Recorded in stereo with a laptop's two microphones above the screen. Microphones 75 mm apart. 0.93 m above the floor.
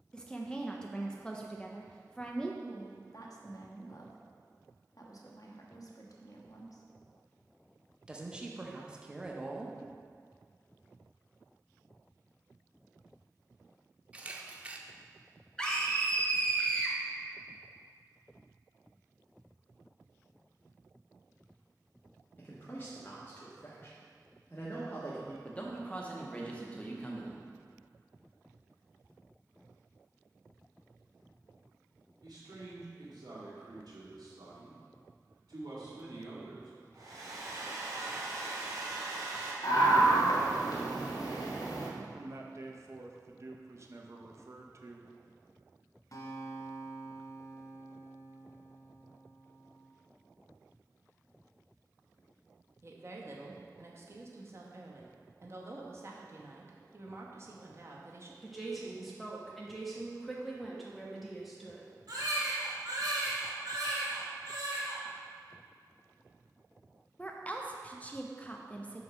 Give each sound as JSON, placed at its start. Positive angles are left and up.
{"t": 0.1, "sound": "a woman speaking", "side_deg": 10, "distance_m": 0.5}
{"t": 2.6, "sound": "a woman speaking", "side_deg": 55, "distance_m": 1.1}
{"t": 8.1, "sound": "a woman speaking", "side_deg": -15, "distance_m": 0.6}
{"t": 14.1, "sound": "a camera shutter", "side_deg": -20, "distance_m": 0.5}
{"t": 15.6, "sound": "a scream", "side_deg": 10, "distance_m": 1.0}
{"t": 22.4, "sound": "a man speaking", "side_deg": 30, "distance_m": 1.1}
{"t": 25.4, "sound": "a man speaking", "side_deg": 15, "distance_m": 0.8}
{"t": 32.2, "sound": "a man speaking", "side_deg": -75, "distance_m": 2.0}
{"t": 36.9, "sound": "a hair dryer", "side_deg": -65, "distance_m": 1.8}
{"t": 39.6, "sound": "a scream", "side_deg": 70, "distance_m": 1.8}
{"t": 42.1, "sound": "a man speaking", "side_deg": -45, "distance_m": 0.6}
{"t": 46.1, "sound": "a guitar", "side_deg": 55, "distance_m": 1.2}
{"t": 52.8, "sound": "a woman speaking", "side_deg": -40, "distance_m": 0.8}
{"t": 58.4, "sound": "a woman speaking", "side_deg": 0, "distance_m": 1.1}
{"t": 62.1, "sound": "a baby crying", "side_deg": -65, "distance_m": 2.0}
{"t": 67.2, "sound": "a woman speaking", "side_deg": 20, "distance_m": 0.6}